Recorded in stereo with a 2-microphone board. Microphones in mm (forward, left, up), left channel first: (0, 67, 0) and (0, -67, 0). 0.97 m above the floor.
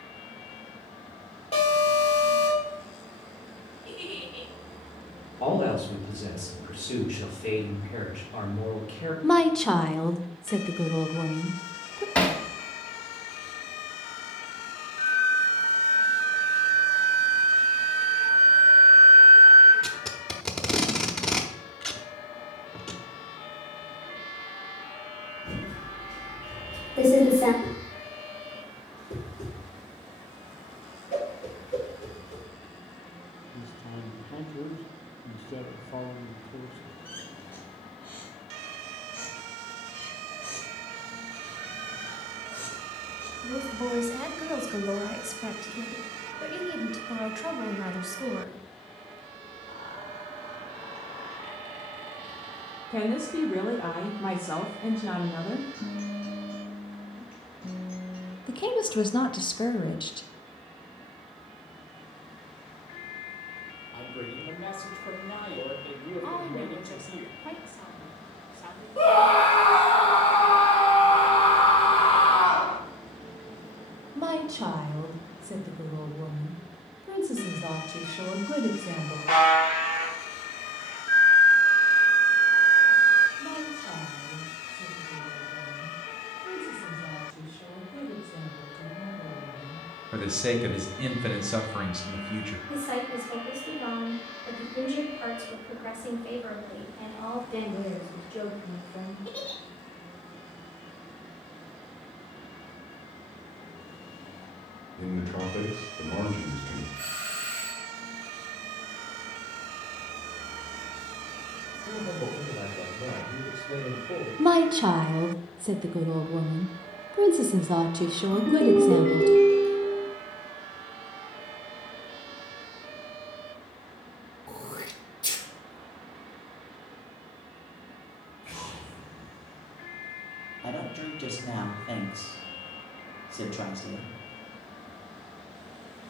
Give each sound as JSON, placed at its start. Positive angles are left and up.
{"t": 1.5, "sound": "an alarm", "side_deg": 50, "distance_m": 2.0}
{"t": 3.9, "sound": "a giggle", "side_deg": -5, "distance_m": 3.5}
{"t": 5.4, "sound": "a man speaking", "side_deg": 75, "distance_m": 3.0}
{"t": 9.2, "sound": "a woman speaking", "side_deg": 5, "distance_m": 0.8}
{"t": 12.2, "sound": "hammering", "side_deg": 10, "distance_m": 1.1}
{"t": 15.0, "sound": "a flute", "side_deg": 55, "distance_m": 1.3}
{"t": 19.8, "sound": "tape being pulled", "side_deg": 5, "distance_m": 0.9}
{"t": 25.4, "sound": "typing on a keyboard", "side_deg": 25, "distance_m": 3.5}
{"t": 27.6, "sound": "a whoosh", "side_deg": 75, "distance_m": 3.5}
{"t": 33.5, "sound": "a man speaking", "side_deg": 50, "distance_m": 1.1}
{"t": 37.0, "sound": "a squeak", "side_deg": 15, "distance_m": 2.5}
{"t": 43.4, "sound": "a woman speaking", "side_deg": -5, "distance_m": 1.3}
{"t": 49.7, "sound": "a rattle", "side_deg": 80, "distance_m": 3.0}
{"t": 52.9, "sound": "a woman speaking", "side_deg": 15, "distance_m": 0.9}
{"t": 55.7, "sound": "a guitar", "side_deg": -10, "distance_m": 3.0}
{"t": 58.5, "sound": "a woman speaking", "side_deg": 35, "distance_m": 0.8}
{"t": 63.9, "sound": "a man speaking", "side_deg": 40, "distance_m": 1.7}
{"t": 66.2, "sound": "a woman speaking", "side_deg": 10, "distance_m": 1.6}
{"t": 69.0, "sound": "a scream", "side_deg": 45, "distance_m": 1.1}
{"t": 74.2, "sound": "a woman speaking", "side_deg": -25, "distance_m": 1.3}
{"t": 79.3, "sound": "a buzzer", "side_deg": 80, "distance_m": 2.5}
{"t": 81.1, "sound": "a flute", "side_deg": 25, "distance_m": 0.6}
{"t": 83.4, "sound": "a woman speaking", "side_deg": 70, "distance_m": 3.0}
{"t": 90.1, "sound": "a man speaking", "side_deg": -5, "distance_m": 1.1}
{"t": 92.7, "sound": "a woman speaking", "side_deg": 20, "distance_m": 5.0}
{"t": 97.5, "sound": "a woman speaking", "side_deg": 15, "distance_m": 5.0}
{"t": 99.2, "sound": "a giggle", "side_deg": 10, "distance_m": 1.5}
{"t": 105.0, "sound": "a man speaking", "side_deg": 60, "distance_m": 3.0}
{"t": 107.0, "sound": "a doorbell", "side_deg": 15, "distance_m": 5.0}
{"t": 111.8, "sound": "a man speaking", "side_deg": 70, "distance_m": 3.0}
{"t": 114.4, "sound": "a woman speaking", "side_deg": -35, "distance_m": 0.6}
{"t": 118.3, "sound": "a ringtone", "side_deg": 10, "distance_m": 2.5}
{"t": 124.5, "sound": "throat clearing", "side_deg": 30, "distance_m": 0.8}
{"t": 128.4, "sound": "an explosion", "side_deg": 10, "distance_m": 5.0}
{"t": 130.6, "sound": "a man speaking", "side_deg": 50, "distance_m": 2.0}